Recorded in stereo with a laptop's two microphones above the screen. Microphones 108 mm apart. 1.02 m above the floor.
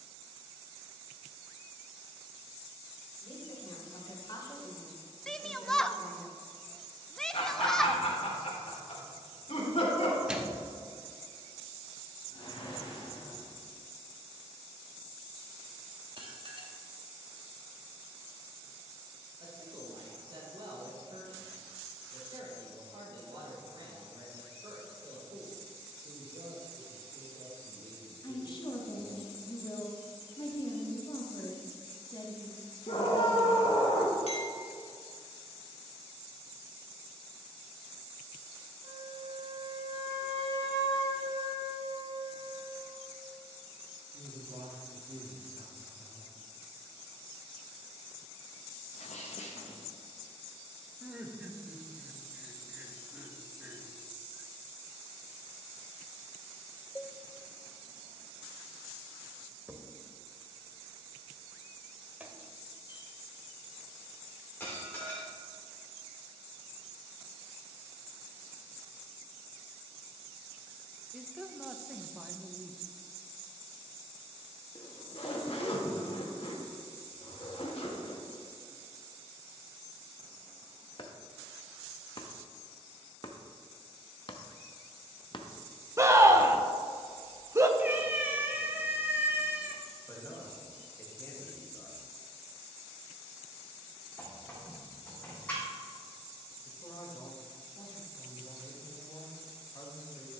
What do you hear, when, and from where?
3.2 s a woman speaking: 50° left (ahead or behind), 3.5 m; by 6.3 s 10° left (ahead or behind), 3 m
5.3 s a shout: 5° left (ahead or behind), 0.6 m
7.3 s laughter: 65° left (ahead or behind), 3 m
10.3 s a microwave: 10° right (ahead or behind), 1.1 m
12.3 s a whoosh: 45° left (ahead or behind), 2 m
16.2 s dishes clattering: 45° right (ahead or behind), 0.9 m
19.4 s a man speaking: 45° right (ahead or behind), 3.5 m
26.0 s a man speaking: 65° right (ahead or behind), 3.5 m
28.2 s a woman speaking: 40° left (ahead or behind), 1.3 m
32.9 s a scream: 60° left (ahead or behind), 2 m
34.3 s a clink: 65° left (ahead or behind), 2.5 m
38.8 s a flute: 70° right (ahead or behind), 1.5 m
44.1 s a man speaking: 80° right, 2.5 m
48.9 s a sneeze: 85° left, 0.7 m
51.0 s laughter: 10° right (ahead or behind), 1.0 m
57.0 s a cowbell: 20° left (ahead or behind), 0.6 m
59.7 s a crack: 15° right (ahead or behind), 0.8 m
64.6 s dishes clattering: 20° left (ahead or behind), 2.5 m
71.1 s a woman speaking: 5° right (ahead or behind), 0.9 m
74.8 s a zipper: 60° left (ahead or behind), 1.7 m
81.0 s chopping: 45° left (ahead or behind), 0.7 m
86.0 s a scream: 25° right (ahead or behind), 0.9 m
87.8 s a cat meowing: 15° right (ahead or behind), 1.0 m
90.1 s a man speaking: 25° left (ahead or behind), 1.7 m
94.2 s a squeak: 10° left (ahead or behind), 3.5 m
96.7 s a man speaking: 40° left (ahead or behind), 1.3 m